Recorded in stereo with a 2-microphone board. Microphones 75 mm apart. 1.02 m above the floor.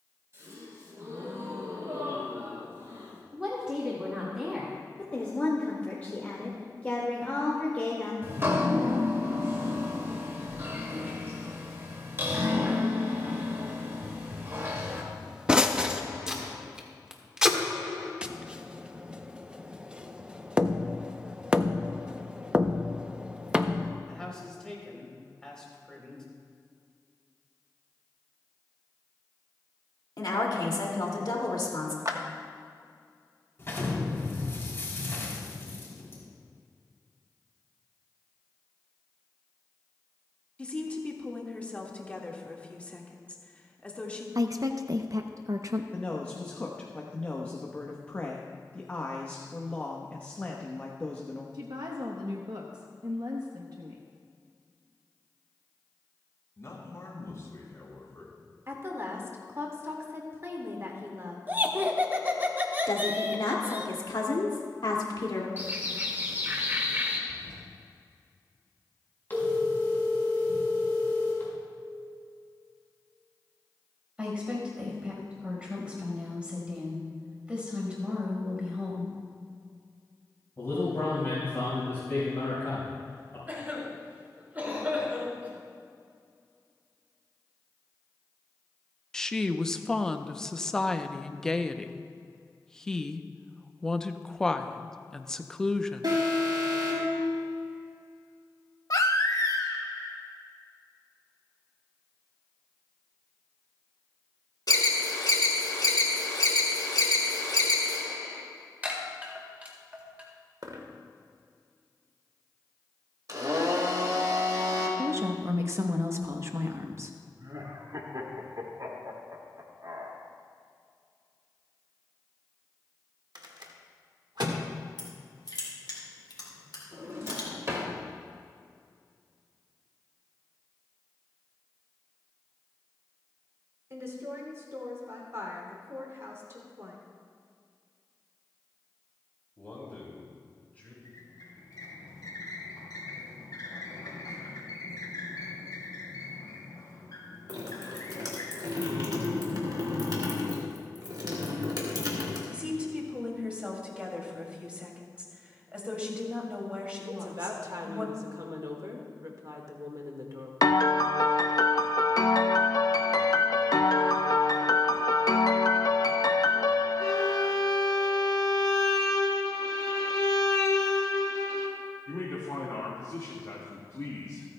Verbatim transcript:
What if David were not there? But there's one comfort, she added, gathering all her gay guns. The house is taken, asked Prudence. In our case, I felt a double responsibility. She seemed to be pulling herself together for a few seconds, as though she... I expect they've pecked our trunk. The nose was hooked like the nose of a bird of prey. The eyes were long and slanting like those of an old... She buys all the new books and lends them to me. Not harmlessly, however. At the last, Klopstock said plainly that he loved. Does he eat nuts like his cousins? Asked Peter. I expect they've packed our trunks by now, said Dan. This time tomorrow we'll be home. The little brown man found this big Americana. She was fond of society and gaiety. He wanted quiet and seclusion. Or make someone else polish my arms. In destroying stores by fire, the courthouse took flame. London, June. Herself together for a few seconds, as though she did not know where she was. It's about time what was coming over, replied the woman in the doorway. You need to find our position, Patrick, please.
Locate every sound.
0.3 s a gasp: 40° right (ahead or behind), 5 m
3.3 s a woman speaking: 10° right (ahead or behind), 1.7 m
5.0 s a woman speaking: 25° left (ahead or behind), 1.6 m
8.2 s dripping: 35° right (ahead or behind), 2 m
14.0 s a pop: 10° right (ahead or behind), 0.6 m
16.3 s tape being pulled: 10° right (ahead or behind), 1.4 m
18.2 s tapping: 15° right (ahead or behind), 0.6 m
24.1 s a man speaking: 10° left (ahead or behind), 3.5 m
30.2 s a woman speaking: 65° left (ahead or behind), 2 m
32.0 s a clap: 50° right (ahead or behind), 1.1 m
33.6 s an explosion: 30° left (ahead or behind), 3.5 m
40.6 s a woman speaking: 20° left (ahead or behind), 1.7 m
44.4 s a woman speaking: 50° right (ahead or behind), 0.6 m
45.9 s a man speaking: 20° left (ahead or behind), 1.0 m
51.5 s a woman speaking: 60° right (ahead or behind), 0.9 m
56.6 s a man speaking: 45° left (ahead or behind), 3.5 m
58.7 s a woman speaking: 35° right (ahead or behind), 1.9 m
61.5 s laughter: 25° right (ahead or behind), 1.3 m
62.9 s a woman speaking: 75° left (ahead or behind), 2 m
65.6 s a bird: 30° right (ahead or behind), 1.6 m
67.3 s a toilet flushing: 15° right (ahead or behind), 3.5 m
69.3 s a phone ringing: 25° left (ahead or behind), 4.5 m
74.2 s a woman speaking: 15° right (ahead or behind), 4.5 m
80.6 s a man speaking: 35° left (ahead or behind), 4.5 m
83.5 s a cough: 25° right (ahead or behind), 4.5 m
89.1 s a woman speaking: 10° left (ahead or behind), 0.6 m
96.0 s an alarm: 75° right (ahead or behind), 5 m
98.9 s a baby crying: 55° left (ahead or behind), 1.1 m
104.7 s an alarm: 65° left (ahead or behind), 3.5 m
108.8 s a chime: 20° right (ahead or behind), 2 m
110.6 s a dropped coin: 55° right (ahead or behind), 1.2 m
113.3 s a blender: 55° right (ahead or behind), 2.5 m
115.0 s a woman speaking: 40° right (ahead or behind), 1.0 m
117.4 s laughter: 55° right (ahead or behind), 2 m
123.3 s a rattle: 75° right (ahead or behind), 1.4 m
125.0 s crushing: 75° left (ahead or behind), 3.5 m
126.9 s a drawer: 40° right (ahead or behind), 2.0 m
133.9 s a woman speaking: 40° right (ahead or behind), 2.5 m
139.6 s a man speaking: 20° left (ahead or behind), 4.5 m
141.1 s a squeak: 65° left (ahead or behind), 3.5 m
147.5 s dripping: 65° right (ahead or behind), 2.5 m
152.5 s a woman speaking: 20° right (ahead or behind), 2 m
157.1 s a woman speaking: 50° right (ahead or behind), 1.5 m
160.6 s a piano: 60° left (ahead or behind), 0.6 m
167.0 s a violin: 50° left (ahead or behind), 1.2 m
172.1 s a man speaking: 45° left (ahead or behind), 1.7 m